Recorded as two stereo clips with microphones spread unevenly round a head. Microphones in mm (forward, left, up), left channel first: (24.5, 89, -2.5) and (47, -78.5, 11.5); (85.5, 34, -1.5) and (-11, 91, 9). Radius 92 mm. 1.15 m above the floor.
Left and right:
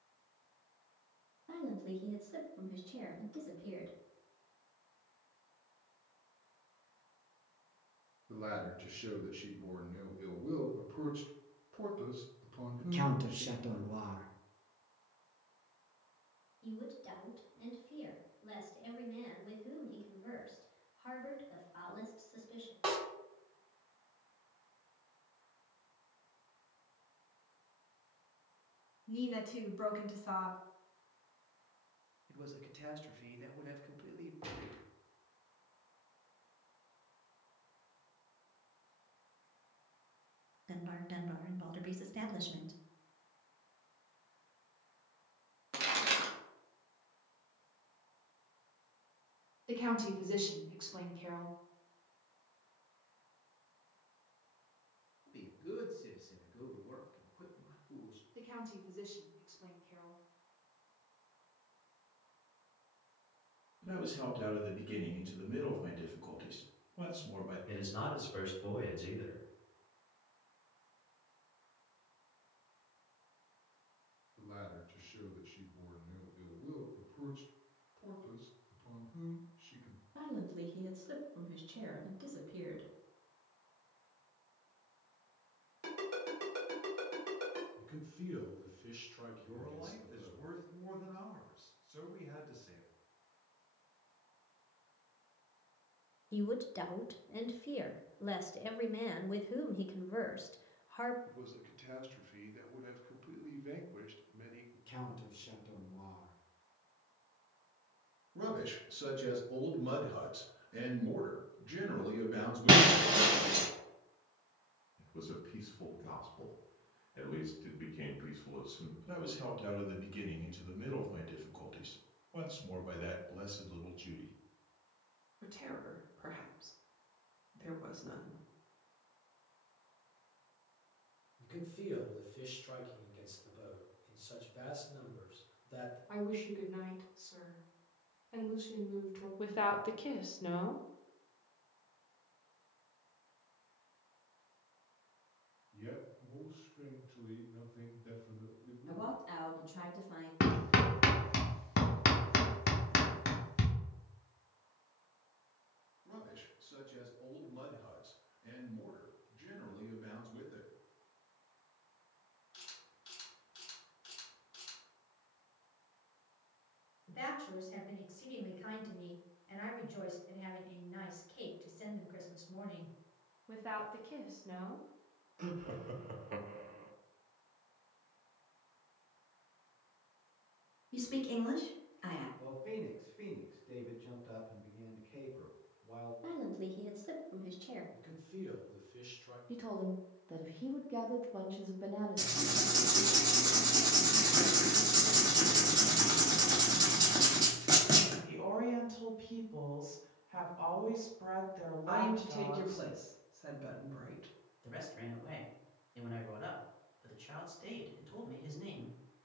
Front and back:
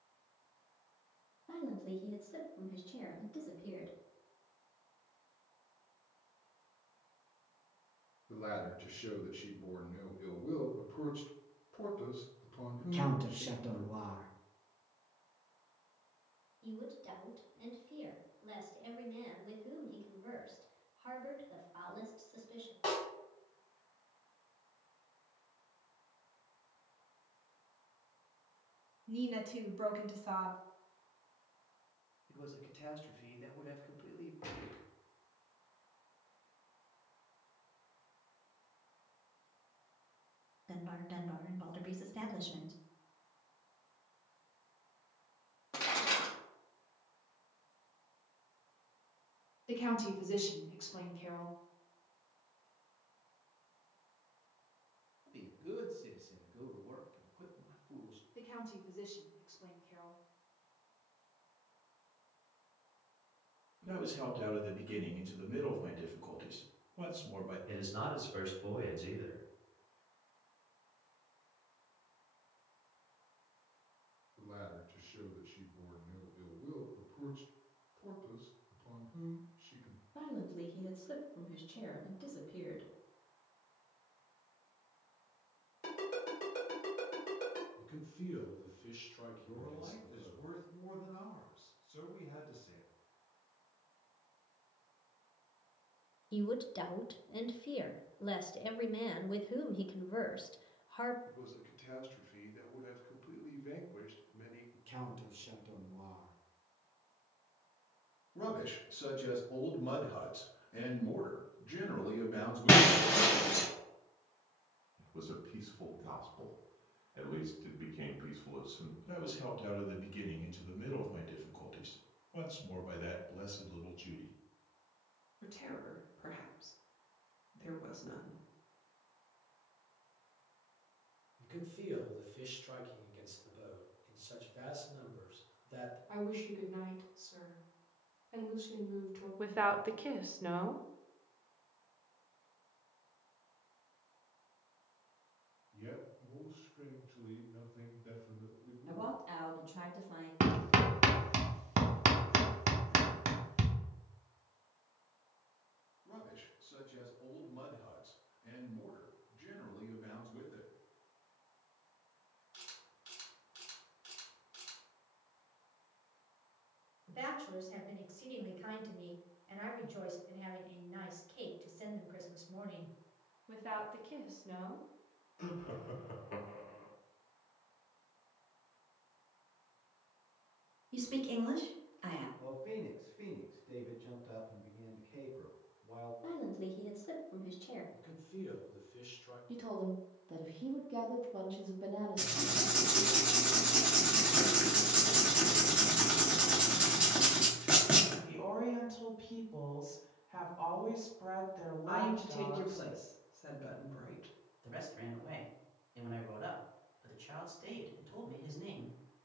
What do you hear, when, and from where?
1.5 s a woman speaking: 85° right, 0.9 m; by 4.0 s 80° right, 2 m
8.3 s a man speaking: 45° right, 0.9 m
12.8 s a man speaking: 130° right, 0.6 m
16.6 s a woman speaking: 160° left, 1.6 m
22.8 s a snare drum: 25° right, 1.7 m
29.1 s a woman speaking: 125° left, 1.1 m
32.3 s a man speaking: 60° right, 0.8 m
34.4 s a gunshot: 30° right, 1.0 m
40.7 s a woman speaking: 130° right, 0.6 m
45.7 s a pop: 85° right, 1.0 m
49.7 s a woman speaking: 20° right, 1.2 m
55.3 s a man speaking: 130° left, 1.1 m
58.4 s a woman speaking: 80° right, 1.7 m
63.8 s a man speaking: 165° right, 1.1 m
67.7 s a man speaking: straight behind, 1.7 m
74.4 s a man speaking: 150° right, 1.9 m
80.2 s a woman speaking: 80° right, 1.2 m
85.8 s a ringtone: 65° right, 1.8 m
87.8 s a man speaking: 45° right, 1.8 m
89.4 s a man speaking: 10° right, 1.8 m
96.3 s a woman speaking: 20° left, 0.5 m
101.3 s a man speaking: 35° right, 0.8 m
104.7 s a man speaking: 150° left, 0.9 m
108.3 s a man speaking: 70° right, 1.0 m
112.7 s breaking glass: 90° right, 0.7 m
115.0 s a man speaking: 125° left, 1.1 m
119.0 s a man speaking: 20° right, 1.5 m
125.4 s a woman speaking: 20° right, 1.3 m
131.4 s a man speaking: 155° left, 1.2 m
136.1 s a woman speaking: straight behind, 1.6 m
139.4 s a woman speaking: 75° left, 0.5 m
145.7 s a man speaking: 165° right, 1.7 m
148.9 s a woman speaking: 130° left, 1.2 m
150.4 s hammering: 140° left, 0.6 m
156.1 s a man speaking: 75° right, 1.7 m
162.5 s a camera shutter: 160° left, 1.5 m
167.1 s a woman speaking: 140° left, 1.5 m
173.5 s a woman speaking: 165° right, 0.7 m
175.4 s laughter: 40° right, 0.6 m
180.9 s a woman speaking: 140° left, 1.2 m
182.4 s a man speaking: 160° right, 2 m
186.2 s a woman speaking: 40° right, 1.0 m
187.9 s a man speaking: 45° right, 1.1 m
189.5 s a woman speaking: 165° right, 0.6 m
192.2 s writing: 130° right, 0.6 m
198.2 s a woman speaking: 130° right, 1.3 m
201.9 s a woman speaking: 50° right, 1.1 m
204.6 s a man speaking: 175° right, 1.7 m